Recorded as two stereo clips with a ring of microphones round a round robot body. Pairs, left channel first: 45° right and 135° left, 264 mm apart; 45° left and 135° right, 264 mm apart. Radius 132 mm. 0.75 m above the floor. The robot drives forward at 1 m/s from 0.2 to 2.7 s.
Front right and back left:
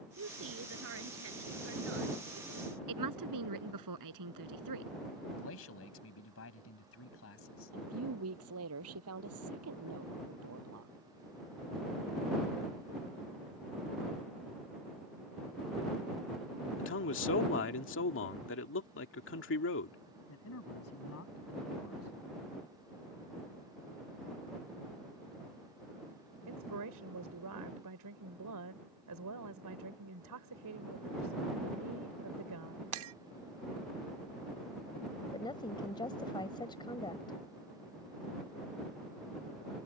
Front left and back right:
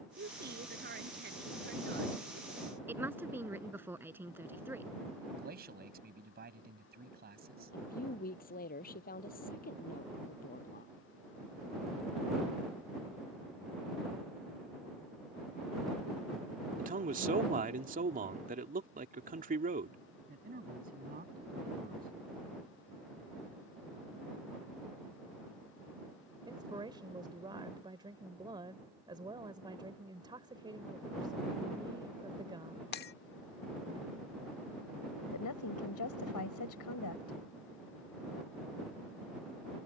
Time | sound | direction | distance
0.2 | a woman speaking | 170° left | ?
2.9 | a woman speaking | 145° left | ?
5.4 | a man speaking | 80° right | ?
7.7 | a woman speaking | 100° left | ?
16.8 | a man speaking | 80° right | ?
20.3 | a man speaking | 80° right | ?
26.5 | a woman speaking | 150° left | ?
32.9 | breaking glass | 95° left | ?
35.3 | a woman speaking | 30° left | ?